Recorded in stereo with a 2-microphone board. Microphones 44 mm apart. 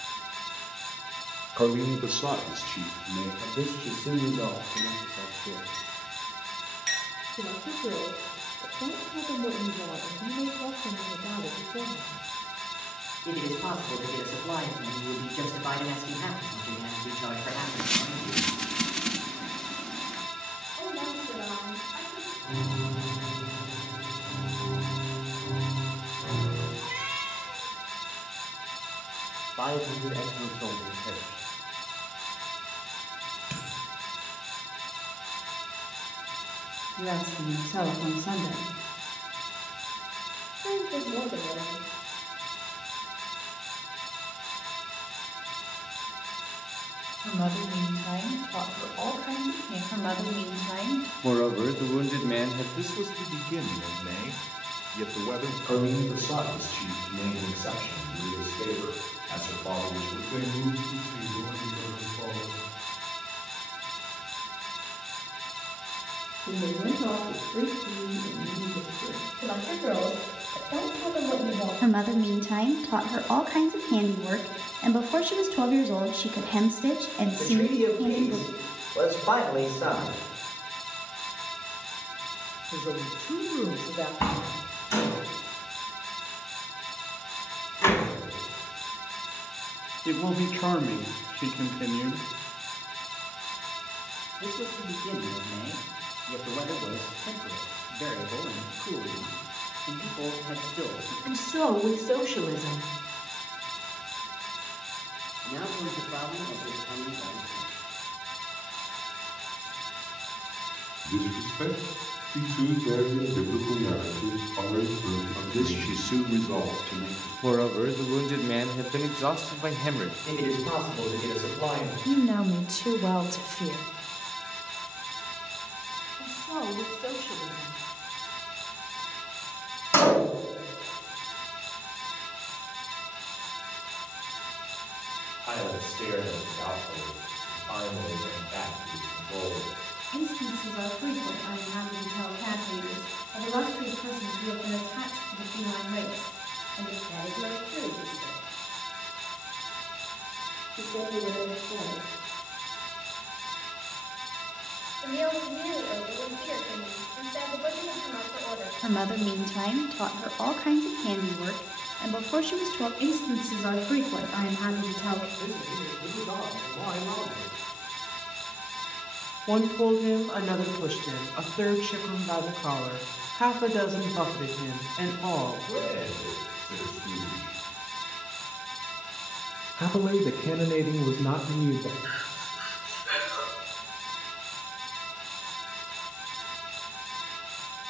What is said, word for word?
Carlini besought his chief Nick. Abyście syny za obchodzenie Saksua. Select your drills, but don't tell them what you want, and you may tell someone about it beforehand. If it is possible to get a supply of them, you would be justified in asking half as much again as we charge for half as much. Oh no, said I. I could... Five hundred excellent soldiers perished. You're asking yourself on Sunday. Frank was more than willing. Her mother, meantime, taught her all kinds of things. Her mother, meantime. Moreover, the wounded man had. This was the beginning of May, yet the weather. Carlini besought his chief to make an exception in Rita's favor, as her father was. They moved to the table and the others followed. Then they went off with great glee and many whispers. Select your girls, but don't tell them what you want. Her mother, meantime, taught her all kinds of handiwork, and before she was twelve years old, she could hem stitch and sew. The Treaty of Peace was finally signed. There's only two rooms of that time. It will be charming, she continued. This was the beginning of May, yet the weather was temperate, variable, and cooling, and people had still. And so with socialism. Now comes the problem of this undefined. This respect, Shisu very biblical narratives already proved. Of this Shisu resolved to make. Moreover, the wounded man had been exhausted by hemorrhage. If it is possible to get a supply of. You know me too well to fear. And so with socialism. Pilate stared at him doubtfully, and finally went back to his control. Instances are frequent, I am happy to tell cat haters, of illustrious persons who have been attached to the feline race. And if that is not true, he said. He said he would understand. The meal was nearly over when Peter came in and said the butcher had come up for order. Her mother, meantime, taught her all kinds of handiwork, and before she was twelve, instances are frequent, I am happy to tell. His name is Little Dog, why Oliver? One pulled him, another pushed him, a third shook him by the collar, half a dozen buffeted him, and all. Bread, said Scrooge. Happily, the cannonading was not renewed.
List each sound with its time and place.
1.6 s a man speaking: 55° right (ahead or behind), 0.6 m; by 3.3 s 15° left (ahead or behind), 1.1 m
3.4 s a man speaking: 25° right (ahead or behind), 0.8 m
4.8 s a clink: 5° right (ahead or behind), 4.5 m
7.4 s a woman speaking: 45° left (ahead or behind), 1.2 m
13.2 s a man speaking: 60° left (ahead or behind), 2.0 m
17.5 s a bird: 15° left (ahead or behind), 0.5 m
20.8 s a woman speaking: 35° left (ahead or behind), 2.5 m
22.4 s a piano: 60° left (ahead or behind), 4 m
26.8 s a cat meowing: 30° right (ahead or behind), 1.2 m
29.6 s a man speaking: 50° left (ahead or behind), 1.1 m
33.5 s a dropped coin: centre (ahead or behind), 2.5 m
37.0 s a woman speaking: 45° left (ahead or behind), 1.1 m
40.6 s a woman speaking: 20° left (ahead or behind), 1.7 m
47.2 s a woman speaking: 55° left (ahead or behind), 1.5 m
49.9 s a woman speaking: 25° left (ahead or behind), 1.6 m
51.2 s a man speaking: 20° left (ahead or behind), 0.6 m
52.8 s a man speaking: 20° right (ahead or behind), 0.6 m
55.6 s a man speaking: 50° left (ahead or behind), 2 m
60.3 s a man speaking: 35° left (ahead or behind), 4 m
66.5 s a woman speaking: 45° left (ahead or behind), 1.7 m
69.4 s a woman speaking: 5° left (ahead or behind), 4 m
71.8 s a woman speaking: 40° right (ahead or behind), 0.9 m
77.4 s a man speaking: 75° left (ahead or behind), 3 m
82.7 s a woman speaking: 25° left (ahead or behind), 0.7 m
84.2 s a door slam: 80° left, 2.5 m
90.0 s a man speaking: 45° left (ahead or behind), 0.8 m
94.4 s a man speaking: 35° left (ahead or behind), 1.7 m
101.2 s a woman speaking: 20° right (ahead or behind), 0.8 m
105.4 s a man speaking: 10° left (ahead or behind), 1.3 m
111.0 s a man speaking: 30° left (ahead or behind), 2 m
115.3 s a man speaking: 10° left (ahead or behind), 1.1 m
117.4 s a man speaking: 10° right (ahead or behind), 0.5 m
120.2 s a man speaking: 45° left (ahead or behind), 3 m
122.0 s a woman speaking: 10° left (ahead or behind), 0.6 m
126.2 s a woman speaking: 55° left (ahead or behind), 1.1 m
129.9 s a door slam: 75° left (ahead or behind), 3.5 m
135.4 s a man speaking: 40° left (ahead or behind), 5 m
140.1 s a woman speaking: 65° left (ahead or behind), 2 m
147.1 s a woman speaking: 10° right (ahead or behind), 3 m
150.8 s a woman speaking: 10° right (ahead or behind), 3 m
155.0 s a woman speaking: centre (ahead or behind), 2.5 m
158.8 s a woman speaking: 15° left (ahead or behind), 0.6 m
163.0 s a woman speaking: 60° left (ahead or behind), 1.1 m
165.4 s a man speaking: 60° left (ahead or behind), 1.9 m
169.5 s a woman speaking: 15° left (ahead or behind), 0.9 m
175.7 s a man speaking: 65° left (ahead or behind), 4.5 m
179.8 s a man speaking: 35° left (ahead or behind), 0.6 m
182.0 s breathing: 15° left (ahead or behind), 3 m